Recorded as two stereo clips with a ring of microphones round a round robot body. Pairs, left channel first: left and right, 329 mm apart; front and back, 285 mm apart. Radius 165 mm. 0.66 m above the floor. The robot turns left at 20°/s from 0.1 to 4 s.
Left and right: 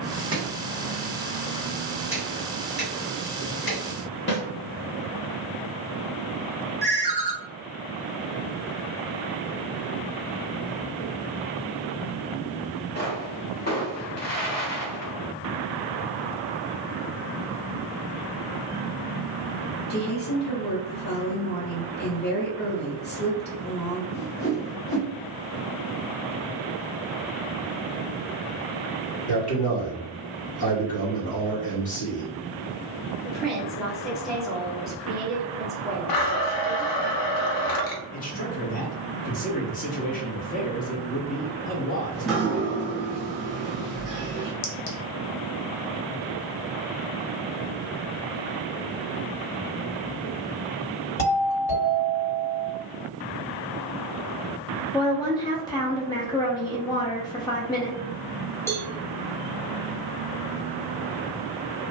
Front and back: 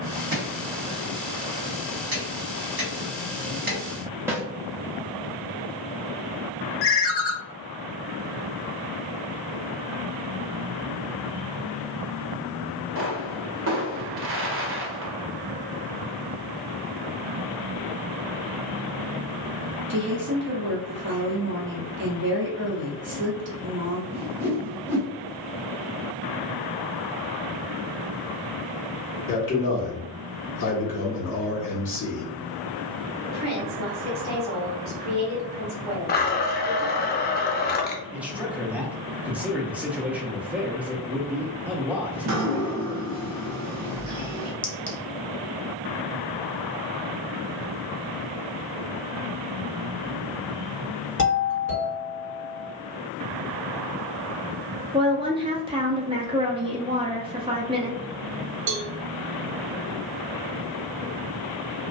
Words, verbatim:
She hastened her work the following morning, and very early slipped along. Chapter nine. I Become an R M C. Prince, not six days old, was created Prince Boyo. It struck her that, considering the situation of affairs, it would be unwise. Boil one half pound of macaroni in water for five minutes.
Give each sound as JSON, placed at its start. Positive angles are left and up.
{"t": 0.3, "sound": "chopping", "azimuth_deg": -165, "distance_m": 1.5}
{"t": 4.3, "sound": "a snare drum", "azimuth_deg": 105, "distance_m": 1.0}
{"t": 6.8, "sound": "a ringtone", "azimuth_deg": 10, "distance_m": 0.5}
{"t": 12.9, "sound": "a pop", "azimuth_deg": 145, "distance_m": 0.8}
{"t": 19.9, "sound": "a woman speaking", "azimuth_deg": 140, "distance_m": 0.8}
{"t": 24.1, "sound": "a whoosh", "azimuth_deg": 100, "distance_m": 1.2}
{"t": 29.3, "sound": "a man speaking", "azimuth_deg": 45, "distance_m": 1.4}
{"t": 33.2, "sound": "a woman speaking", "azimuth_deg": 180, "distance_m": 1.1}
{"t": 36.1, "sound": "a blender", "azimuth_deg": 60, "distance_m": 0.6}
{"t": 38.1, "sound": "a man speaking", "azimuth_deg": 100, "distance_m": 0.5}
{"t": 42.1, "sound": "dripping", "azimuth_deg": 180, "distance_m": 0.7}
{"t": 44.6, "sound": "a clink", "azimuth_deg": 85, "distance_m": 0.6}
{"t": 51.2, "sound": "a doorbell", "azimuth_deg": 50, "distance_m": 1.9}
{"t": 54.9, "sound": "a woman speaking", "azimuth_deg": 145, "distance_m": 0.6}
{"t": 58.7, "sound": "a cowbell", "azimuth_deg": 170, "distance_m": 0.5}